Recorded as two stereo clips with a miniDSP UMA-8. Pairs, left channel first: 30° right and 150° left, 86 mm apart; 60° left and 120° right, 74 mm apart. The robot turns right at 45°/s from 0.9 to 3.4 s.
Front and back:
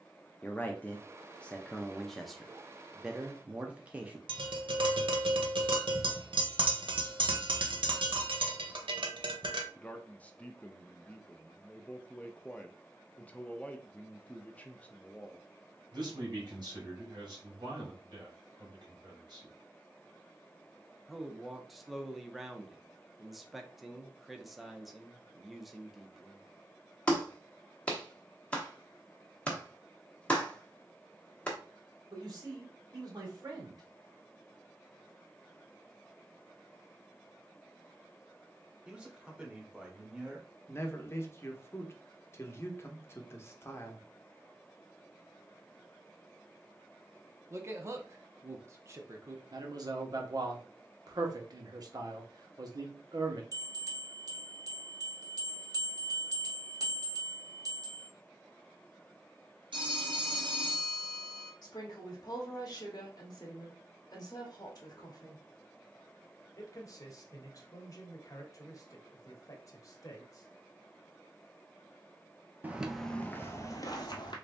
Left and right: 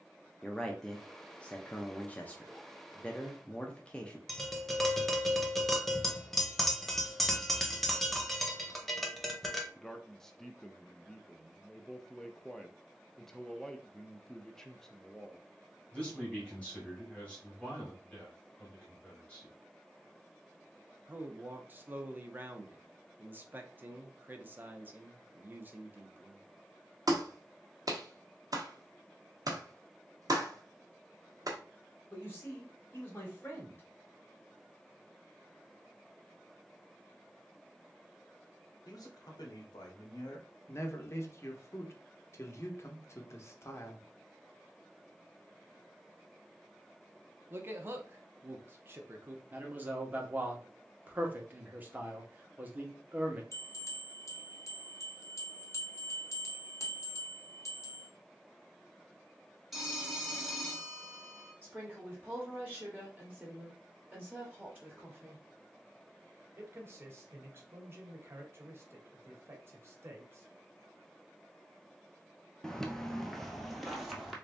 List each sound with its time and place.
0.4 s a man speaking: 5° right, 0.6 m; by 4.2 s 105° left, 0.6 m
4.3 s tapping: 145° left, 0.8 m
9.8 s a man speaking: 10° right, 0.5 m
15.9 s a man speaking: 130° left, 2.5 m
21.1 s a man speaking: 120° right, 0.6 m
27.1 s a clap: 105° right, 0.9 m
32.1 s a man speaking: 115° left, 1.8 m
38.9 s a man speaking: 70° left, 1.2 m
40.7 s a man speaking: 20° left, 0.8 m
47.5 s a man speaking: 170° right, 0.7 m
49.5 s a man speaking: 175° left, 1.0 m
53.5 s a bell: 105° left, 1.0 m
59.7 s a phone ringing: 150° left, 1.4 m
61.6 s a woman speaking: 50° right, 1.1 m
66.6 s a man speaking: 70° right, 1.0 m
72.6 s footsteps: 130° left, 0.6 m; by 74.3 s 30° right, 1.0 m